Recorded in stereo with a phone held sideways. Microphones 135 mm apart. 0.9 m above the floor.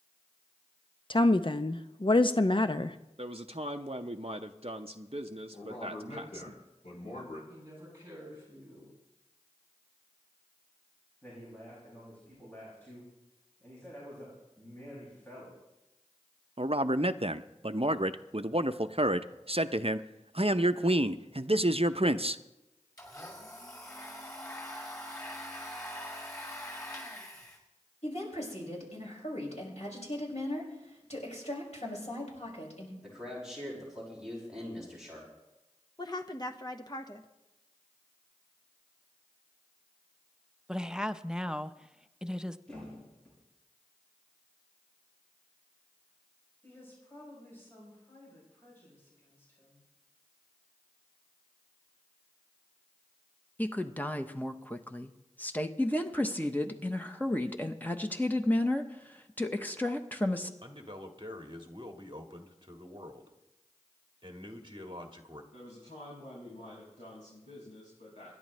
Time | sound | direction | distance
1.1 | a woman speaking | 40° left (ahead or behind) | 0.5 m
3.2 | a man speaking | 50° right (ahead or behind) | 0.6 m
5.5 | a man speaking | 80° left | 7.5 m
7.5 | a woman speaking | 20° right (ahead or behind) | 10 m
11.2 | a man speaking | 15° left (ahead or behind) | 6 m
16.6 | a man speaking | 50° right (ahead or behind) | 0.5 m
23.0 | a blender | 30° left (ahead or behind) | 5.5 m
28.0 | a woman speaking | 65° left (ahead or behind) | 5.5 m
33.0 | a man speaking | 5° right (ahead or behind) | 6.5 m
36.0 | a woman speaking | 30° left (ahead or behind) | 1.1 m
40.7 | a woman speaking | 5° right (ahead or behind) | 0.6 m
42.7 | a thud | 5° left (ahead or behind) | 6.5 m
46.6 | a woman speaking | 20° left (ahead or behind) | 5.5 m
53.6 | a woman speaking | 10° left (ahead or behind) | 0.8 m
55.8 | a woman speaking | 15° left (ahead or behind) | 0.9 m
60.6 | a man speaking | 40° right (ahead or behind) | 1.7 m
65.5 | a man speaking | 75° left (ahead or behind) | 5.5 m